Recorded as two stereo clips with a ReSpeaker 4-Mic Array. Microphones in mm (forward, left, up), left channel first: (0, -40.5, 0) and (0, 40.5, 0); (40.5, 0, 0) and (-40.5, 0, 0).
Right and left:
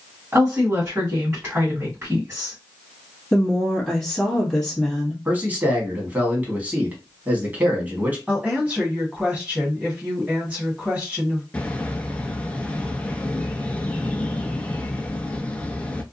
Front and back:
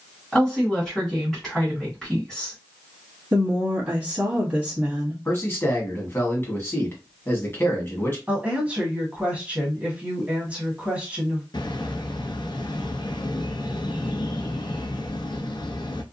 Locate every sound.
0.3 s a woman speaking: 75° left, 1.6 m
3.3 s a woman speaking: 160° right, 1.0 m
5.2 s a man speaking: 35° left, 1.2 m
8.3 s a woman speaking: 135° left, 1.5 m
11.5 s a bird: 15° right, 0.5 m